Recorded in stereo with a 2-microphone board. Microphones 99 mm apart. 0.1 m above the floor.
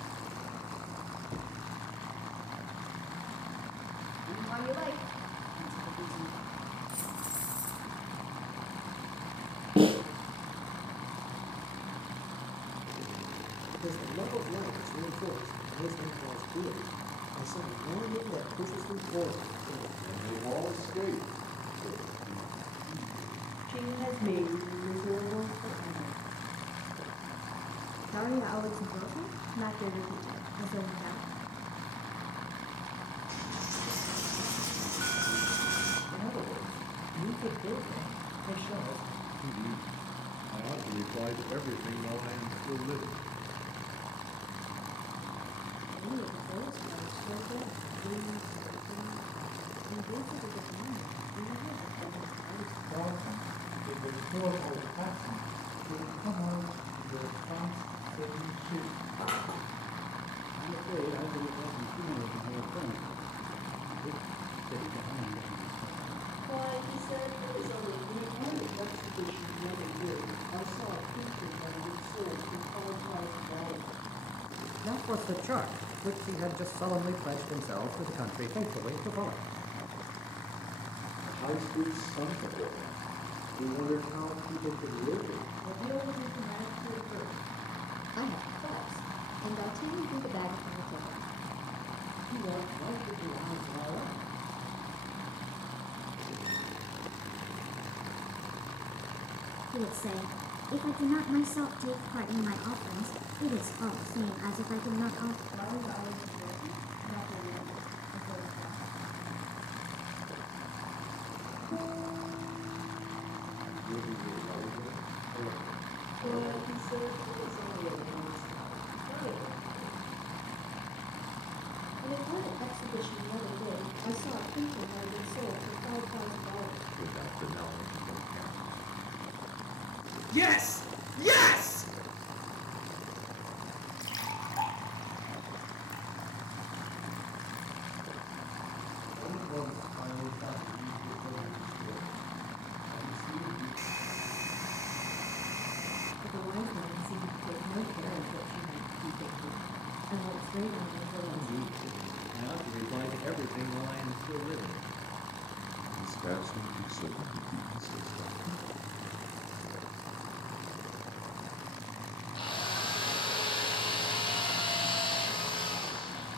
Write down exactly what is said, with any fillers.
On your way. Because the love of life is reinforced by his impulse to it, by some longing that pushes me forward. And they all escape. She has made me miserable forever. Darling Alex Broken, not the repeater, as in that. In other words, you could build them, they show us. Indeed. I ought to reply to everything while I am still living. Ooh, those are so good. Please, and those are the good ones. We have it. Awesome. If the store or passing, will come out the fast-setting ship. I'm afraid I believe that in too many of the whole thing. It's stay behind us. Why, he said it was only the only expedition never did. I saw a creature that would sold for five thousand dollars. That was the chart, which he had just solemnly pledged himself to the country faithfully to follow. A high-speed sunset. We wondered how people could live it. Well, the only reason I have to refer. I have thoughts, and I'll tell you through the bag of the table. You want right with your eyes all up. He would say, if I cannot myself take part in my offerings, it is all the same as if I could not offer. Yes! Yes! But the wise man seemed to take no care of what she had to be thinking, and looked straight on her horizon. I ought to reply to everything while I am still living. This fashion is so completely so stuff.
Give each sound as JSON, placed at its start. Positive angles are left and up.
{"t": 1.3, "sound": "a thud", "side_deg": -55, "distance_m": 2.5}
{"t": 4.3, "sound": "a woman speaking", "side_deg": 0, "distance_m": 5.5}
{"t": 6.9, "sound": "keys jangling", "side_deg": -45, "distance_m": 2.0}
{"t": 9.8, "sound": "a snare drum", "side_deg": -55, "distance_m": 1.0}
{"t": 13.7, "sound": "a man speaking", "side_deg": 30, "distance_m": 3.0}
{"t": 20.0, "sound": "a man speaking", "side_deg": 20, "distance_m": 4.0}
{"t": 23.7, "sound": "a woman speaking", "side_deg": 10, "distance_m": 4.0}
{"t": 28.1, "sound": "a woman speaking", "side_deg": 40, "distance_m": 1.3}
{"t": 33.3, "sound": "a dropped coin", "side_deg": -25, "distance_m": 2.0}
{"t": 36.1, "sound": "a man speaking", "side_deg": 15, "distance_m": 3.0}
{"t": 39.4, "sound": "a man speaking", "side_deg": -20, "distance_m": 1.7}
{"t": 46.0, "sound": "a woman speaking", "side_deg": 45, "distance_m": 1.8}
{"t": 52.8, "sound": "a man speaking", "side_deg": 75, "distance_m": 7.5}
{"t": 59.2, "sound": "scissors", "side_deg": 65, "distance_m": 5.0}
{"t": 60.5, "sound": "a man speaking", "side_deg": 15, "distance_m": 1.8}
{"t": 66.5, "sound": "a woman speaking", "side_deg": 75, "distance_m": 7.0}
{"t": 68.1, "sound": "a woman speaking", "side_deg": 65, "distance_m": 6.0}
{"t": 74.8, "sound": "a man speaking", "side_deg": -25, "distance_m": 1.1}
{"t": 81.3, "sound": "a man speaking", "side_deg": 80, "distance_m": 7.0}
{"t": 85.6, "sound": "a man speaking", "side_deg": 30, "distance_m": 2.0}
{"t": 88.2, "sound": "a woman speaking", "side_deg": 40, "distance_m": 2.0}
{"t": 92.3, "sound": "a man speaking", "side_deg": 55, "distance_m": 4.0}
{"t": 96.4, "sound": "a squeak", "side_deg": 80, "distance_m": 7.0}
{"t": 99.7, "sound": "a woman speaking", "side_deg": -20, "distance_m": 1.1}
{"t": 105.5, "sound": "a woman speaking", "side_deg": 35, "distance_m": 6.5}
{"t": 111.7, "sound": "a guitar", "side_deg": 35, "distance_m": 4.0}
{"t": 113.8, "sound": "a man speaking", "side_deg": 40, "distance_m": 5.5}
{"t": 116.2, "sound": "a woman speaking", "side_deg": 75, "distance_m": 6.5}
{"t": 122.0, "sound": "a woman speaking", "side_deg": 45, "distance_m": 3.0}
{"t": 127.0, "sound": "a man speaking", "side_deg": 25, "distance_m": 1.5}
{"t": 130.3, "sound": "a shout", "side_deg": 35, "distance_m": 1.3}
{"t": 134.0, "sound": "a splash", "side_deg": 40, "distance_m": 1.5}
{"t": 139.2, "sound": "a man speaking", "side_deg": 75, "distance_m": 7.0}
{"t": 143.8, "sound": "a hair dryer", "side_deg": -30, "distance_m": 0.5}
{"t": 146.2, "sound": "a woman speaking", "side_deg": 20, "distance_m": 2.5}
{"t": 151.3, "sound": "a man speaking", "side_deg": 0, "distance_m": 1.8}
{"t": 155.9, "sound": "a man speaking", "side_deg": 30, "distance_m": 1.9}
{"t": 162.3, "sound": "a drill", "side_deg": 55, "distance_m": 2.0}